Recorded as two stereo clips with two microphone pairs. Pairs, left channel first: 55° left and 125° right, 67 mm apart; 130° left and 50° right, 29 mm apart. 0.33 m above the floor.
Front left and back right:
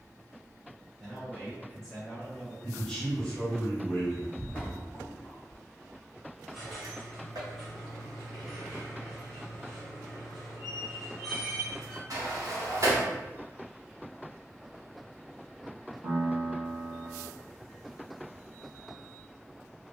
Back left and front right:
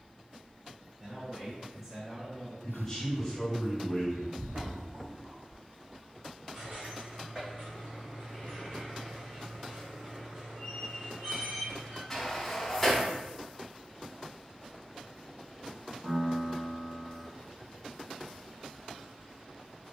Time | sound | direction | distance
1.0 | a man speaking | 80° right | 1.3 m
2.6 | a man speaking | 125° left | 1.4 m
4.4 | footsteps | 10° right | 1.4 m
6.5 | a squeak | 35° right | 1.6 m
12.1 | a sliding door | 150° right | 0.8 m
16.0 | a piano | 155° right | 1.4 m